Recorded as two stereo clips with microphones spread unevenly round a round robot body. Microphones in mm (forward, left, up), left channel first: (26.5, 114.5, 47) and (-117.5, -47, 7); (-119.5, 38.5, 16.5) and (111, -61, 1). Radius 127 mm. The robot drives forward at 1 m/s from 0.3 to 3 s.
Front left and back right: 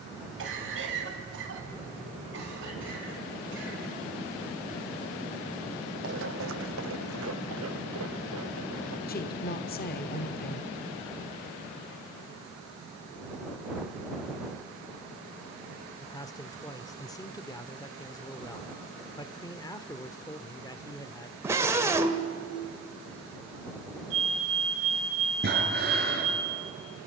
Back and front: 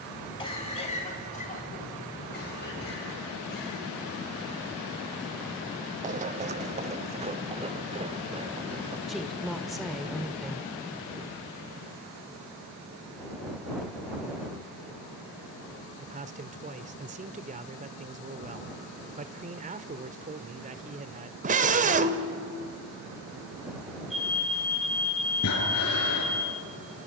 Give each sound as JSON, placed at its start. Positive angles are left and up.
{"t": 0.4, "sound": "a cough", "azimuth_deg": -130, "distance_m": 3.5}
{"t": 6.0, "sound": "running footsteps", "azimuth_deg": -85, "distance_m": 0.6}
{"t": 9.1, "sound": "a woman speaking", "azimuth_deg": 60, "distance_m": 1.0}
{"t": 16.0, "sound": "a man speaking", "azimuth_deg": -30, "distance_m": 0.9}
{"t": 21.4, "sound": "a scream", "azimuth_deg": -65, "distance_m": 1.4}
{"t": 24.1, "sound": "a fire alarm", "azimuth_deg": -115, "distance_m": 7.0}
{"t": 25.4, "sound": "breathing", "azimuth_deg": -175, "distance_m": 5.0}